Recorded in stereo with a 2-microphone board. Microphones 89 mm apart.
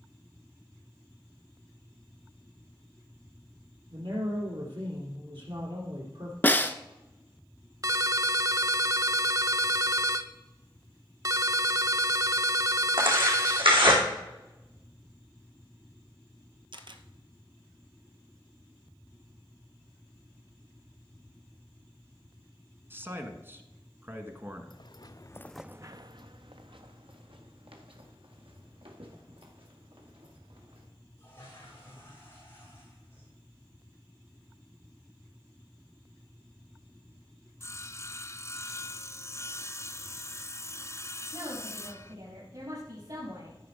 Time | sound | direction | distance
3.9 | a man speaking | 65° right (ahead or behind) | 4 m
6.4 | a snare drum | 20° left (ahead or behind) | 0.7 m
7.8 | a ringtone | 40° right (ahead or behind) | 0.6 m
13.0 | tearing paper | 75° right (ahead or behind) | 3.5 m
16.7 | a camera shutter | 70° right (ahead or behind) | 0.8 m
22.9 | a man speaking | 25° right (ahead or behind) | 1.1 m
24.7 | footsteps | 65° left (ahead or behind) | 1.0 m
31.2 | a toilet flushing | 30° left (ahead or behind) | 6.5 m
37.6 | sawing | 35° left (ahead or behind) | 0.6 m
41.3 | a woman speaking | 50° right (ahead or behind) | 3.5 m